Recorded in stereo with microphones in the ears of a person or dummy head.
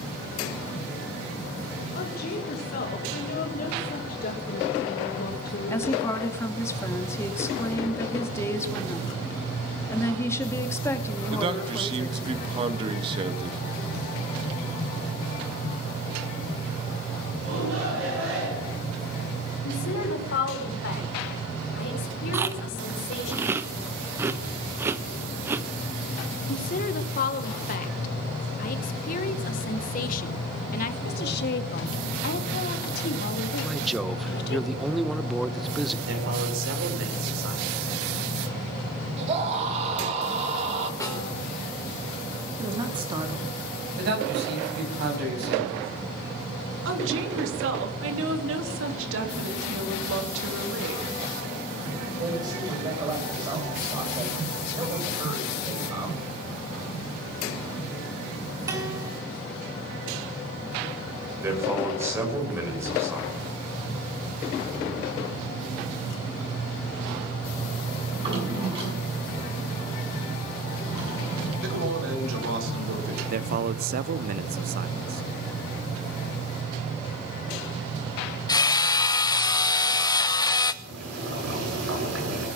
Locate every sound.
1.9 s a woman speaking: 55° left (ahead or behind), 2 m
5.7 s a woman speaking: 20° left (ahead or behind), 2 m
11.3 s a man speaking: 30° right (ahead or behind), 1.7 m
17.4 s a shout: 75° right (ahead or behind), 9.5 m
19.6 s a woman speaking: 75° left (ahead or behind), 5 m
22.3 s chewing: 15° right (ahead or behind), 0.9 m
26.5 s a woman speaking: 50° left (ahead or behind), 1.5 m
31.1 s a woman speaking: 65° left (ahead or behind), 1.8 m
33.6 s a man speaking: centre (ahead or behind), 0.7 m
36.1 s a man speaking: 85° right, 6 m
39.2 s a scream: 40° right (ahead or behind), 4 m
41.0 s a snare drum: 20° left (ahead or behind), 5 m
42.6 s a woman speaking: 25° right (ahead or behind), 2.5 m
44.0 s a man speaking: 60° right (ahead or behind), 7.5 m
46.9 s a woman speaking: 80° right, 3.5 m
52.2 s a man speaking: 25° right (ahead or behind), 8.5 m
58.7 s a guitar: 20° right (ahead or behind), 2.5 m
61.4 s a man speaking: 15° right (ahead or behind), 6 m
68.1 s a drawer: 30° right (ahead or behind), 7 m
71.6 s a man speaking: 85° right, 5 m
73.3 s a man speaking: 50° right (ahead or behind), 0.6 m
78.5 s hammering: 20° left (ahead or behind), 0.8 m
80.8 s boiling: 85° right, 10 m